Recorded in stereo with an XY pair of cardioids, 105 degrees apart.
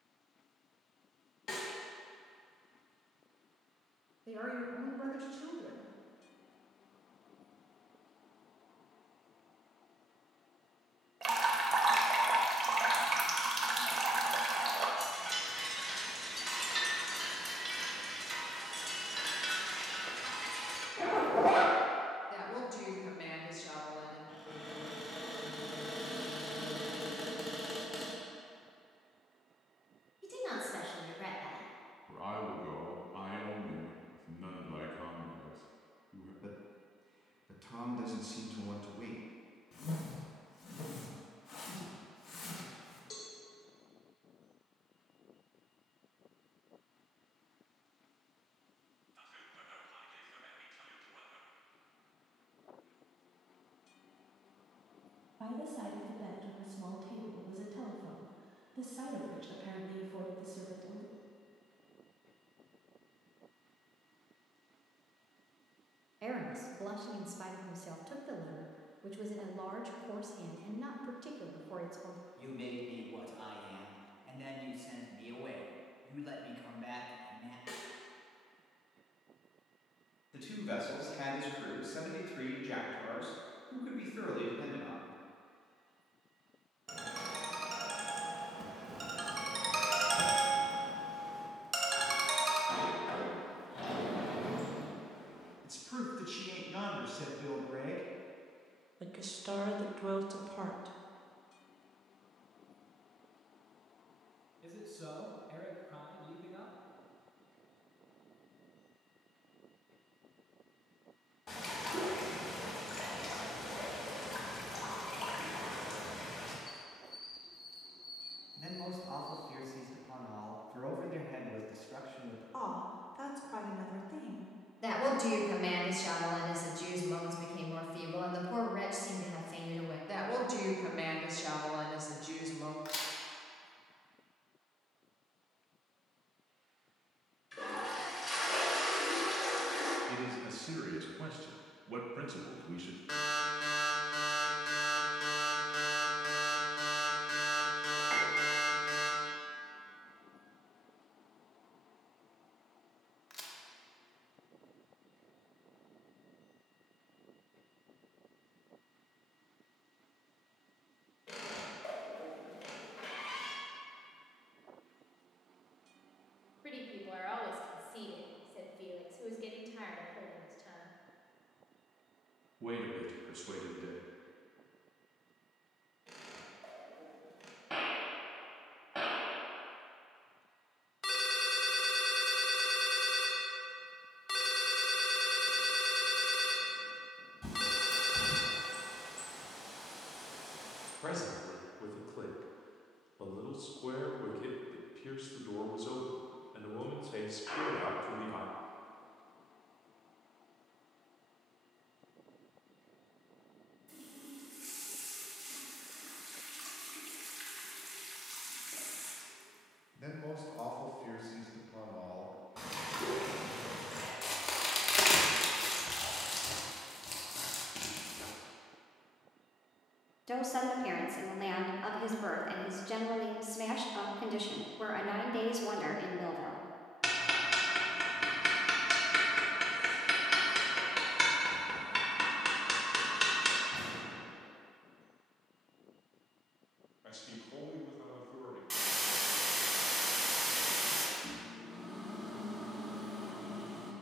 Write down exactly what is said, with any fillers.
They are your own brother's children. That will do, commanded Chauvelin. You did not especially regret that. Where I will go, I only, with none of my comrades. But, but Tom doesn't seem to want to wait. By the side of the bed on a small table was a telephone, the sight of which apparently afforded the servant a Aramis, blushing in spite of himself, took the letter, which was in a large, coarse hand and not particular for its own. You made me what I am, and then you sent me away. You let me come back, and that. The two vessels had as crew seventy-three jack-tars who could be thoroughly depended on. Said Bill Gregg. Like a star that dwelt apart. Is it so? Eric cried, leaping up. Then most awful fear seized upon all, for over their head was destruction with awe. That's quite another thing. That will do, commanded Chauvelin, as the Jew's moans became more feeble, and the poor wretch seemed to have fainted away. That will do, commanded Chauvelin, as the Jew's moans. It is a serious question. What principles we should... Pretty people are always conceited, said Felix, who was getting tired of holding his tongue. Wait a bit, persuaded Dick. Presently, with a click, a little square wicket that pierced the door was open, and a woman's face peered out through the eye. Then most awful fear seized upon all. Doe's sudden appearance in the land of his birth and his generally smashed-up condition were a nine days' wonder in Millville. I speak wholly without authority.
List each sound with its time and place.
1.5 s a snare drum: 70° left, 1.0 m
4.3 s a woman speaking: 25° right, 0.6 m
11.2 s dripping: 45° right, 0.5 m
15.0 s a chime: 15° right, 0.7 m
21.0 s a zipper: 15° left, 0.6 m
22.3 s a woman speaking: 50° left, 0.7 m
24.3 s a cupboard door: 20° left, 0.7 m
30.2 s a woman speaking: 20° left, 0.9 m
32.1 s a man speaking: 5° left, 1.0 m
36.4 s a man speaking: 5° right, 0.9 m
39.7 s a whoosh: 60° left, 0.5 m
43.1 s a cowbell: 50° left, 0.7 m
49.1 s whispering: 30° right, 0.6 m
55.4 s a woman speaking: 45° right, 0.6 m
66.2 s a woman speaking: 45° right, 0.5 m
72.4 s a man speaking: 5° right, 0.8 m
77.7 s a snare drum: 50° left, 0.8 m
80.3 s a man speaking: 60° left, 0.9 m
86.9 s a ringtone: 35° right, 0.6 m
92.7 s a sliding door: 50° left, 0.9 m
95.6 s a man speaking: 5° left, 1.0 m
99.0 s a woman speaking: 35° right, 0.5 m
104.6 s a man speaking: straight ahead, 1.0 m
111.5 s a bird: 50° left, 0.8 m
116.7 s a squeak: 55° left, 0.6 m
118.6 s a man speaking: 5° left, 1.0 m
122.5 s a woman speaking: 15° left, 0.7 m
124.8 s a woman speaking: 15° left, 0.8 m
130.1 s a woman speaking: 5° right, 0.7 m
132.8 s a crack: 65° left, 0.8 m
137.5 s a toilet flushing: 20° left, 0.8 m
140.1 s a man speaking: 65° right, 0.6 m
143.1 s an alarm: 40° left, 0.7 m
148.1 s a piano: 5° left, 1.0 m
153.3 s a crack: 15° left, 0.5 m
161.3 s a squeak: 60° left, 0.8 m
166.6 s a woman speaking: 20° left, 0.7 m
172.6 s a man speaking: 60° right, 0.6 m
176.1 s a squeak: 30° right, 0.7 m
177.7 s a gunshot: 10° right, 0.7 m
181.0 s a ringtone: 30° left, 0.6 m
187.4 s a bird: 10° left, 0.9 m
191.0 s a man speaking: 45° left, 0.7 m
197.5 s a clunk: 70° left, 1.0 m
203.9 s a running tap: 5° right, 0.8 m
209.9 s a man speaking: 15° left, 0.8 m
212.6 s a bird: straight ahead, 1.1 m
214.2 s a crack: 40° left, 0.5 m
220.3 s a woman speaking: 15° left, 0.6 m
227.0 s ticking: 5° left, 0.6 m
233.7 s an explosion: 70° left, 1.0 m
237.0 s a man speaking: 70° left, 0.9 m
238.7 s a hiss: 5° right, 0.9 m
241.2 s a microwave: straight ahead, 0.5 m